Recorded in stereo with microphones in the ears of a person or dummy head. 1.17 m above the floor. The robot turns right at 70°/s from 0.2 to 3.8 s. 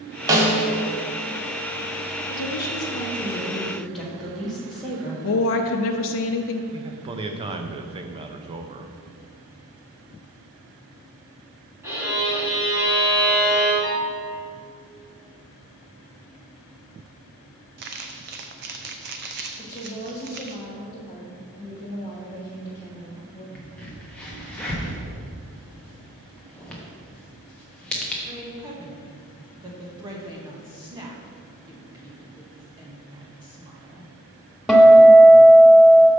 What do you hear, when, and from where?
0.3 s a snare drum: 20° right (ahead or behind), 1.5 m; by 0.7 s 5° left (ahead or behind), 1.5 m
2.3 s a woman speaking: 75° left, 1.8 m; by 5.1 s straight behind, 1.8 m
5.2 s a woman speaking: 60° left (ahead or behind), 0.6 m
6.7 s a man speaking: 25° right (ahead or behind), 0.7 m
11.8 s a violin: 15° right (ahead or behind), 2.5 m
13.8 s a piano: 35° left (ahead or behind), 1.4 m
17.8 s crumpling: 50° right (ahead or behind), 0.7 m
19.6 s a woman speaking: 15° left (ahead or behind), 1.4 m
23.6 s a crack: 5° left (ahead or behind), 1.2 m
28.3 s a woman speaking: 20° right (ahead or behind), 1.3 m
34.7 s a guitar: 5° left (ahead or behind), 1.1 m